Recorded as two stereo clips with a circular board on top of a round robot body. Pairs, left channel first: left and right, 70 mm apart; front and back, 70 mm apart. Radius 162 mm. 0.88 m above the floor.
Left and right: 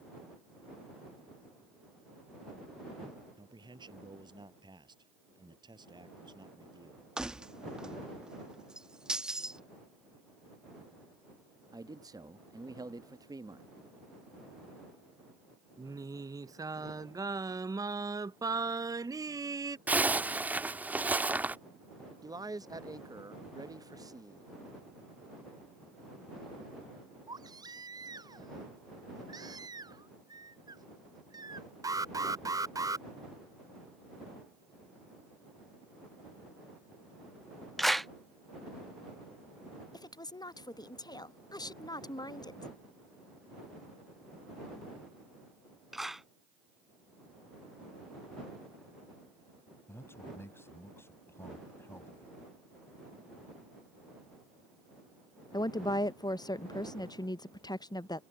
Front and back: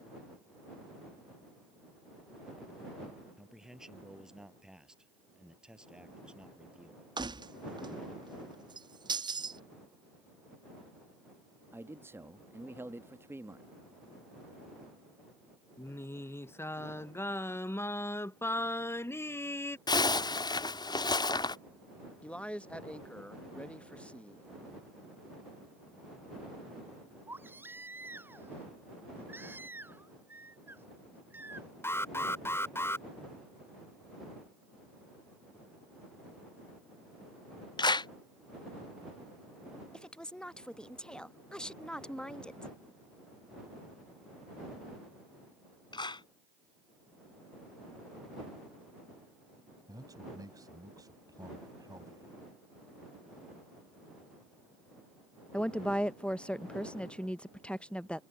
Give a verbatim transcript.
Comprehension bill was not passed, and the Test Act was not repealed. I did so, and we held it for three months. Ni sa ga ma pa ni. He lies at anchor, ready for sea. If it was not for the entail, I should not mind it. That's what makes the looks of plum healthy. I want to buy it for a certain personage who needs the protection of that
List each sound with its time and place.
3.4 s a man speaking: 95° right; by 7.1 s 100° right
7.2 s keys jangling: 170° right
11.7 s a man speaking: 120° right
15.8 s singing: 55° right
19.9 s a zipper: 20° right
22.2 s a man speaking: 70° right
27.3 s a baby crying: 115° right
31.8 s an alarm: 55° right
37.8 s a clap: straight ahead
39.9 s a woman speaking: 80° left
45.9 s a clap: 5° right
49.9 s a man speaking: 145° left
55.5 s a woman speaking: 75° left